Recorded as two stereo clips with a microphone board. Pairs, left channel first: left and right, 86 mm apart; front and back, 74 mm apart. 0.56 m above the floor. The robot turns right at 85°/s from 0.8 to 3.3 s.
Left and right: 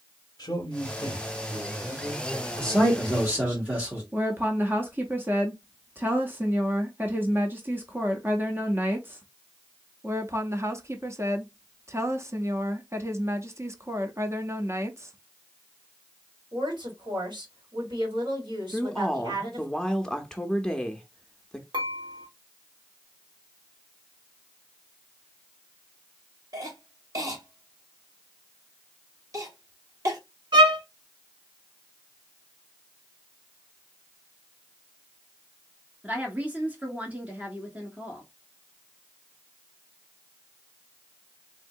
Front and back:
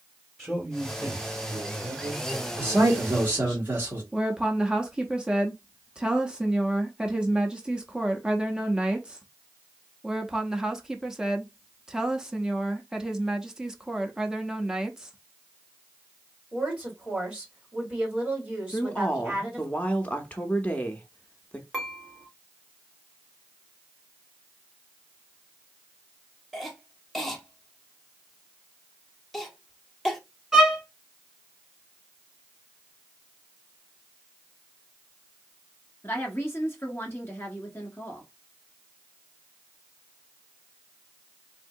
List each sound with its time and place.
0.4 s a man speaking: 85° left, 1.2 m; by 3.6 s 60° right, 1.2 m
2.6 s a man speaking: 155° left, 1.4 m; by 4.0 s 145° right, 1.4 m
4.1 s a woman speaking: 115° right, 0.6 m
10.0 s a woman speaking: 100° right, 0.7 m
16.5 s a woman speaking: 105° right, 2.5 m
18.7 s a woman speaking: 20° left, 0.6 m
21.7 s dishes clattering: 90° right, 1.7 m
26.5 s a cough: 90° right, 1.1 m
30.5 s a violin: 95° right, 1.4 m
36.0 s a woman speaking: 35° right, 1.5 m